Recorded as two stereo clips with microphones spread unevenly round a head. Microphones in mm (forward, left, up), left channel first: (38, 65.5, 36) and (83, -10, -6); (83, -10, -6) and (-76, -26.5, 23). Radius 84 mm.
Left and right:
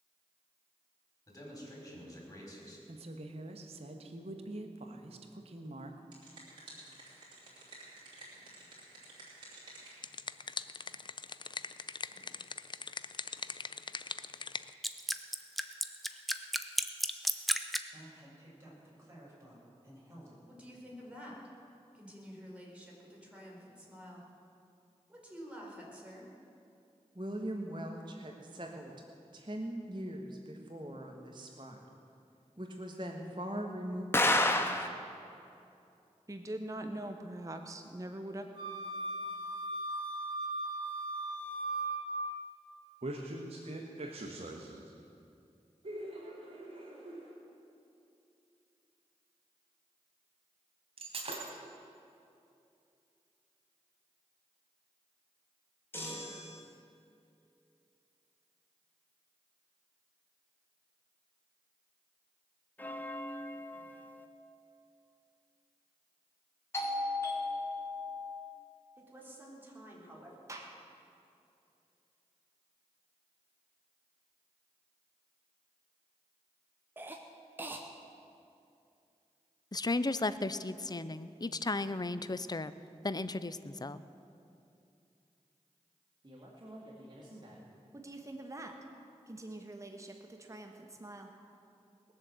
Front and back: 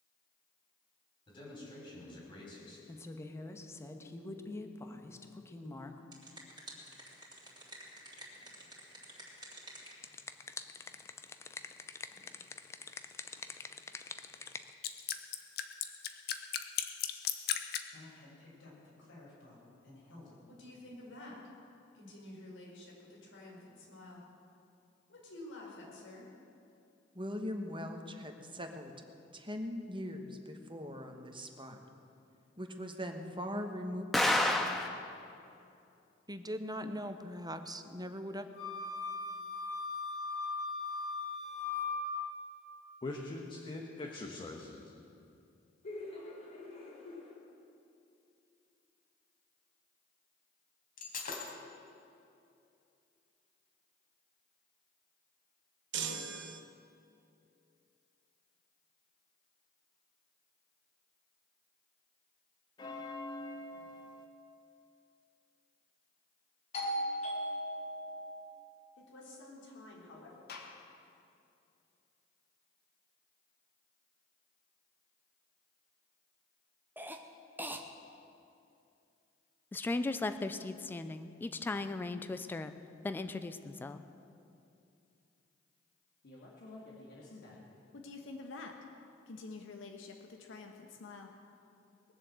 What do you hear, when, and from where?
1.3 s a man speaking: 70° left, 4.5 m
2.9 s a woman speaking: 70° right, 1.3 m
6.1 s a finger snap: 110° right, 3 m
10.0 s a finger snap: 80° left, 0.5 m
14.8 s dripping: 25° left, 0.9 m
17.9 s a man speaking: straight ahead, 7 m
20.5 s a woman speaking: 20° left, 4.5 m
27.1 s a woman speaking: 115° right, 1.2 m
34.1 s an explosion: 105° left, 0.8 m
36.3 s a woman speaking: 105° right, 0.8 m
38.5 s a flute: 20° right, 5.5 m
43.0 s a man speaking: 55° right, 1.2 m
45.8 s laughter: 35° right, 3.5 m
51.0 s breaking glass: 35° right, 3 m
55.9 s a chime: 160° right, 0.9 m
62.8 s a bell: 75° left, 0.8 m
66.7 s a doorbell: 55° left, 2.5 m
69.0 s a woman speaking: 10° left, 4 m
70.5 s a gunshot: 10° right, 1.7 m
77.0 s a cough: 90° right, 0.8 m
79.7 s a woman speaking: 60° left, 0.5 m
86.2 s a man speaking: 20° right, 2 m
87.9 s a woman speaking: straight ahead, 1.2 m